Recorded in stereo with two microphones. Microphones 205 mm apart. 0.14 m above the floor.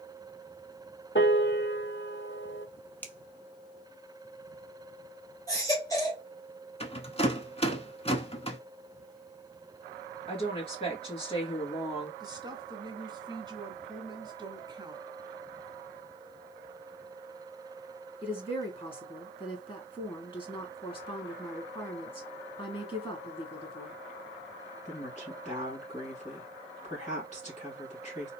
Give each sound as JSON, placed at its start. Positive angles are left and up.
{"t": 1.1, "sound": "a piano", "side_deg": 65, "distance_m": 1.1}
{"t": 3.0, "sound": "a finger snap", "side_deg": 10, "distance_m": 0.9}
{"t": 5.5, "sound": "a baby crying", "side_deg": 15, "distance_m": 2.5}
{"t": 6.8, "sound": "a rattle", "side_deg": 30, "distance_m": 0.6}
{"t": 10.3, "sound": "a woman speaking", "side_deg": 30, "distance_m": 3.0}
{"t": 12.2, "sound": "a woman speaking", "side_deg": -20, "distance_m": 1.1}
{"t": 18.2, "sound": "a woman speaking", "side_deg": 25, "distance_m": 1.9}
{"t": 24.9, "sound": "a woman speaking", "side_deg": 35, "distance_m": 2.5}